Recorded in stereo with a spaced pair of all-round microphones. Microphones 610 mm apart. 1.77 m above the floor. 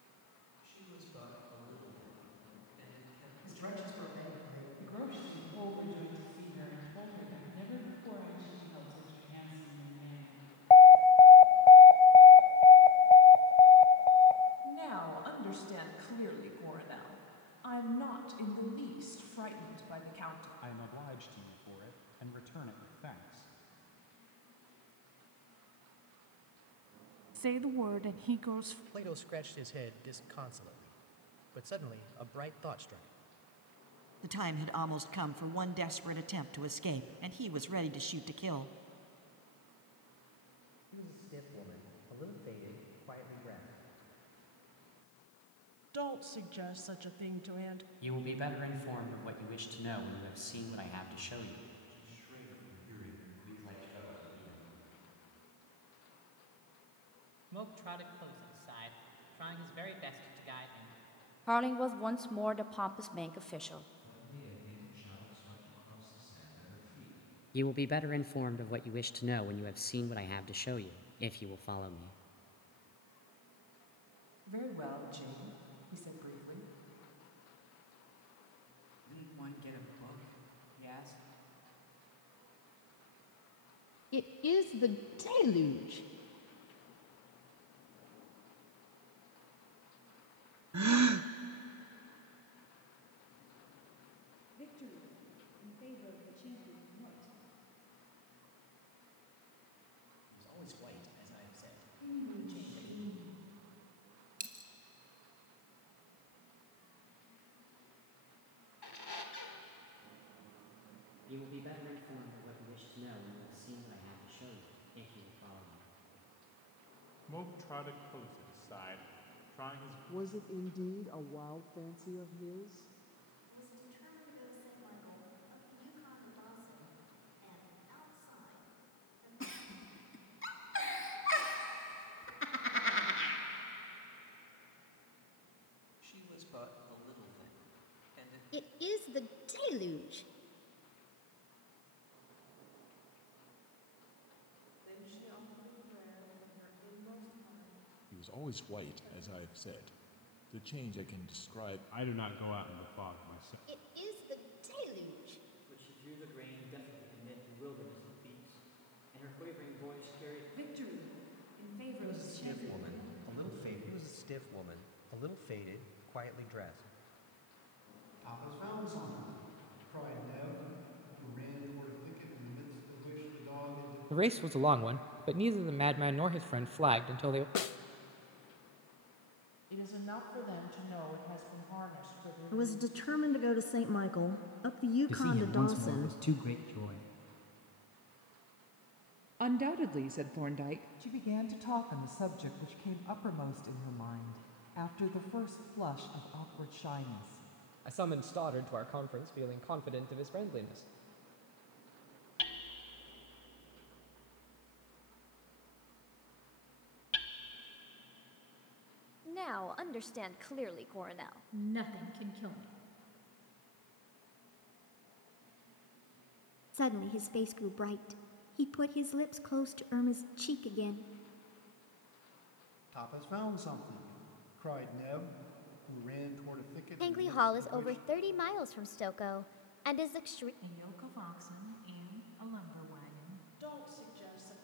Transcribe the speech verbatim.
She was but a little girl, and kept stretches for a bank. The grocer was overjoyed to see her and told her that never before had she beheld such a handsome young man. Now, understand clearly, Coronel. I'm not in the least frightened by the Count. I am obliged to you for it, and return it with thanks. Say the word, and he goes... Plato scratched his head disconsolately, but suddenly a bright thought struck him. The time had almost come for one desperate attempt to escape, and he was ready to shoot to kill. She was a stiff woman, a little faded, quietly dressed. Don't suggest such a thing to Aunt. You will be better informed of what you wish to know when you have seen what I have to show you. She shrank from hearing the quick-like struggle at the end. Smoke trotted close at his side, trying his very best to guide him. Harling was once more the pompous bank official. You will be better informed of what you wish to know when you have seen what I have to show you, if you will follow me. Very well, Jane, he said briefly. Didn't one get a book? He asked. It is the deluge. Victory in favor of the champion what? It was always white, as I have said. Mm-hmm. You will be better informed of what you wish to know when you have seen what I have to show you, if you will follow me. Smoke trotted close at his side, trying his... Was it indeed a wild fancy of his? It was determined to go to Saint Michael, up the Yukon to Dawson, and outside. She was but a little thing, and it... It is the deluge. He was always white, as I have said. The change I can describe. I do not go out in the fog myself. It is the deluge. But she drew the grain definitely amid the wilderness of beasts, and her quavering voice carried victory in favor of the stiff woman, a little faded. It was a stiff woman, a little faded, quietly dressed. Papa's found something, cried Neb, who ran toward a thicket in the midst of which the dog had... The race was a long one, but neither the madman nor his friend flagged until they... It is enough for them to know it has been harnessed for their... It was determined to go to Saint Michael, up the Yukon to, to Dawson. Was too great joy. Undoubtedly, said Thorndyke. She began to talk on the subject which came uppermost in her mind, after the first flush of awkward shyness. I summoned Stoddard to our conference, feeling confident of his friendliness. Now, understand clearly, Coronel. Nothing can kill me. Suddenly, his face grew bright. He put his lips close to Irma's cheek again. Papa's found something, cried Neb, who ran toward a thicket... Tangley Hall is over thirty miles from Stokoe, and is extreme... A yoke of oxen and a lumber wagon. Don't suggest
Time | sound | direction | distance
0.6 | a man speaking | 75° left (ahead or behind) | 7 m
3.4 | a man speaking | 35° left (ahead or behind) | 7.5 m
4.8 | a woman speaking | 70° left (ahead or behind) | 4 m
10.7 | an alarm | 70° left (ahead or behind) | 0.8 m
14.6 | a woman speaking | 50° left (ahead or behind) | 2.5 m
20.6 | a man speaking | 50° left (ahead or behind) | 1.2 m
27.4 | a woman speaking | 40° right (ahead or behind) | 0.5 m
28.9 | a man speaking | 75° right (ahead or behind) | 0.9 m
34.2 | a man speaking | 35° right (ahead or behind) | 0.8 m
40.9 | a man speaking | 80° left | 2.5 m
45.9 | a woman speaking | 50° right (ahead or behind) | 1.1 m
48.0 | a man speaking | 45° left (ahead or behind) | 2.5 m
51.9 | a man speaking | 30° right (ahead or behind) | 6 m
53.4 | a man speaking | 45° left (ahead or behind) | 9.5 m
57.5 | a man speaking | 75° right (ahead or behind) | 2 m
61.5 | a woman speaking | centre (ahead or behind) | 1.0 m
64.0 | a man speaking | 30° left (ahead or behind) | 9 m
67.5 | a man speaking | 20° left (ahead or behind) | 0.5 m
74.5 | a woman speaking | 55° right (ahead or behind) | 3 m
79.1 | a man speaking | 45° left (ahead or behind) | 3 m
84.1 | a woman speaking | 45° left (ahead or behind) | 0.5 m
90.7 | a gasp | 30° right (ahead or behind) | 0.6 m
94.6 | a woman speaking | 10° left (ahead or behind) | 3.5 m
100.3 | a man speaking | 80° left | 3 m
102.0 | a woman speaking | 60° left (ahead or behind) | 5 m
104.4 | a dropped coin | 15° right (ahead or behind) | 1.2 m
108.8 | a squeak | 40° left (ahead or behind) | 2.0 m
111.3 | a man speaking | 20° right (ahead or behind) | 2 m
117.3 | a man speaking | 5° left (ahead or behind) | 2 m
120.1 | a woman speaking | 5° left (ahead or behind) | 0.7 m
123.5 | a woman speaking | 35° right (ahead or behind) | 5.5 m
129.4 | a giggle | 20° left (ahead or behind) | 2.0 m
136.0 | a man speaking | 65° left (ahead or behind) | 2.5 m
138.5 | a woman speaking | 20° left (ahead or behind) | 0.7 m
144.8 | a woman speaking | 80° right | 4 m
148.1 | a man speaking | 10° left (ahead or behind) | 0.9 m
151.9 | a man speaking | 40° left (ahead or behind) | 0.7 m
153.7 | a woman speaking | 85° right | 1.7 m
155.7 | a man speaking | 5° left (ahead or behind) | 5.5 m
160.5 | a woman speaking | 35° right (ahead or behind) | 4 m
162.0 | a man speaking | 50° right (ahead or behind) | 2.5 m
163.9 | a man speaking | 60° left (ahead or behind) | 1.1 m
168.2 | a man speaking | 45° left (ahead or behind) | 6.5 m
174.1 | a man speaking | 10° right (ahead or behind) | 0.6 m
177.6 | a snare drum | 65° left (ahead or behind) | 0.7 m
179.7 | a woman speaking | 55° left (ahead or behind) | 1.9 m
182.5 | a woman speaking | 25° left (ahead or behind) | 0.7 m
185.1 | a man speaking | 30° left (ahead or behind) | 1.0 m
189.4 | a woman speaking | 15° right (ahead or behind) | 0.6 m
191.0 | a woman speaking | 50° left (ahead or behind) | 0.9 m
197.8 | a man speaking | 75° right (ahead or behind) | 0.7 m
202.4 | hammering | 45° left (ahead or behind) | 1.4 m
209.2 | a woman speaking | centre (ahead or behind) | 0.6 m
211.5 | a woman speaking | 20° right (ahead or behind) | 1.7 m
216.7 | a woman speaking | 25° left (ahead or behind) | 0.7 m
222.9 | a man speaking | 65° left (ahead or behind) | 1.8 m
227.0 | a woman speaking | 70° left (ahead or behind) | 0.6 m
230.6 | a woman speaking | 35° right (ahead or behind) | 2 m
233.6 | a woman speaking | 85° left | 4 m